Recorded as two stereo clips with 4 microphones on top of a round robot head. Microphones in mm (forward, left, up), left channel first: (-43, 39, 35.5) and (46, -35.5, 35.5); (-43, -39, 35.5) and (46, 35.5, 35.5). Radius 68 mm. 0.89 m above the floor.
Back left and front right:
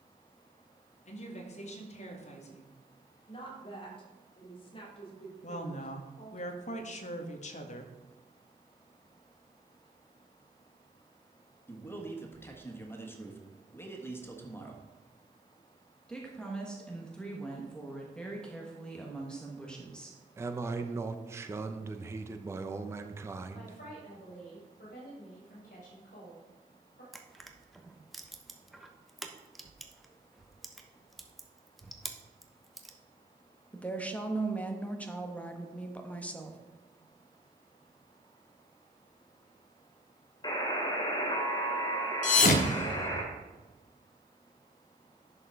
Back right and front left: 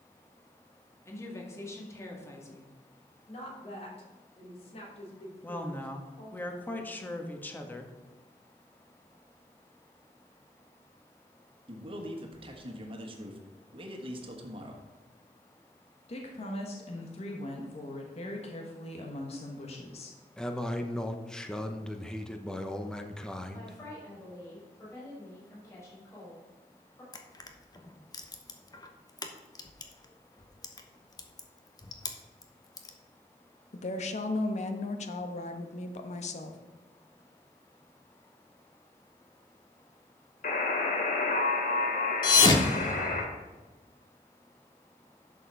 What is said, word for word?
And your vexation terrifies you. Not that. And he snapped his big fingers. Well now, we are quite sure of each other. You will leave the protection of your mother's roof. Wait at least till tomorrow. Dick promised, and the three went forward very carefully among some bushes. Am I not shunned and hated by all mankind? My fright, I believe, prevented me from catching cold. There shall no man nor child ride with me but myself.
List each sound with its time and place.
1.1 s a woman speaking: 155° left, 2 m
3.3 s a woman speaking: 175° right, 3 m
5.4 s a woman speaking: 145° left, 1.2 m
11.7 s a man speaking: 70° left, 1.5 m
16.1 s a woman speaking: 140° right, 1.4 m
20.4 s a man speaking: 65° right, 0.9 m
23.5 s a woman speaking: 155° left, 5 m
27.1 s crushing: 130° right, 1.1 m
33.7 s a woman speaking: 145° right, 1.1 m
40.4 s a buzzer: 160° right, 2.0 m
42.2 s a thud: 165° left, 0.7 m